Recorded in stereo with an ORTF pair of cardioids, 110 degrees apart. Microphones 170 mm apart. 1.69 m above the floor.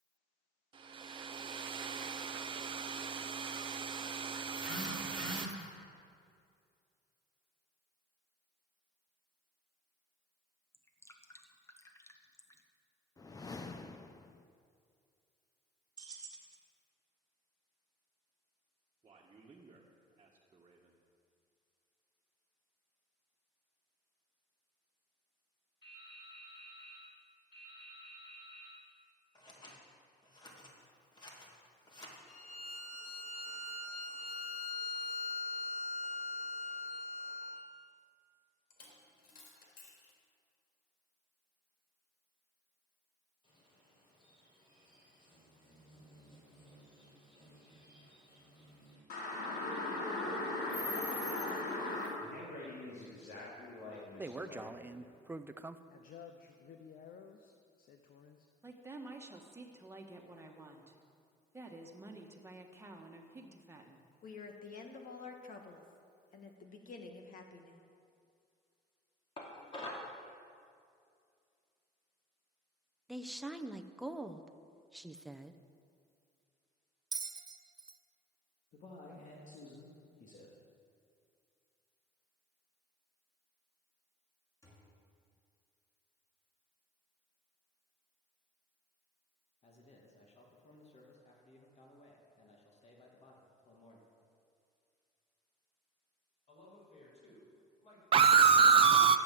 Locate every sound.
0.7 s a hair dryer: 30° right, 0.6 m
4.5 s a phone buzzing: 5° left, 3 m
10.7 s dripping: 15° left, 1.4 m
13.2 s a whoosh: 20° left, 0.8 m
16.0 s keys jangling: 25° right, 2 m
19.0 s a man speaking: 30° right, 1.7 m
25.8 s dripping: 30° left, 6 m
29.4 s scissors: 25° left, 2.5 m
32.3 s a violin: 50° left, 1.9 m
38.7 s a dropped coin: 70° left, 3.5 m
43.4 s a bird: 30° left, 6.5 m
49.1 s a siren: 65° left, 3.5 m
52.2 s a man speaking: 65° left, 3.5 m
54.2 s a man speaking: 15° right, 0.7 m
55.9 s a man speaking: 60° left, 1.0 m
58.6 s a woman speaking: 15° right, 1.9 m
64.2 s a woman speaking: 50° left, 2 m
69.4 s dishes clattering: 35° left, 2.5 m
73.1 s a woman speaking: 5° right, 0.9 m
77.1 s a bell: 25° right, 0.8 m
78.7 s a man speaking: 50° left, 2 m
84.6 s a thud: 20° left, 5.5 m
89.6 s a man speaking: 40° left, 2.5 m
96.5 s a man speaking: 40° left, 6.5 m
98.1 s a scream: 35° right, 0.7 m